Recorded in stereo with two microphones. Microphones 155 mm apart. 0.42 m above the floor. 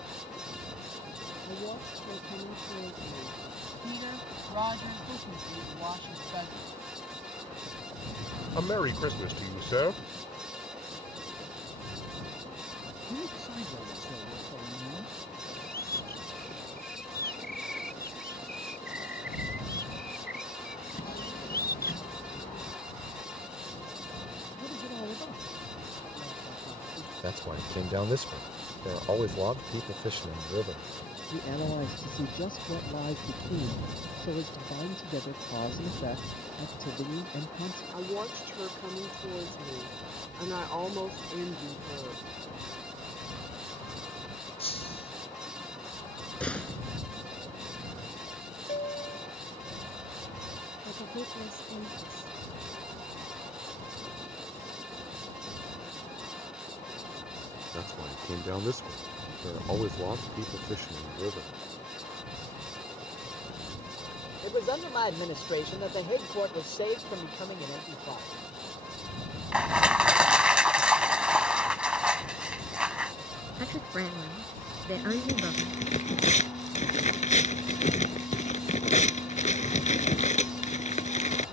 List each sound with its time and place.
1.4 s a woman speaking: 55° left (ahead or behind)
3.8 s a woman speaking: 30° right (ahead or behind)
8.6 s a man speaking: 30° left (ahead or behind)
13.1 s a man speaking: centre (ahead or behind)
15.4 s a bird: 85° left
20.9 s ticking: 70° left (ahead or behind)
24.6 s a man speaking: 35° left (ahead or behind)
27.2 s a man speaking: 35° right (ahead or behind)
31.3 s a man speaking: 65° left (ahead or behind)
37.9 s a woman speaking: 15° right (ahead or behind)
44.6 s breaking glass: 40° left (ahead or behind)
46.4 s a door slam: 10° left (ahead or behind)
48.7 s a piano: 60° left (ahead or behind)
50.9 s a woman speaking: 75° left (ahead or behind)
57.7 s a man speaking: 20° right (ahead or behind)
64.4 s a man speaking: 35° left (ahead or behind)
69.5 s crushing: 5° right (ahead or behind)
73.6 s a woman speaking: 15° right (ahead or behind)
75.0 s tearing paper: 50° left (ahead or behind)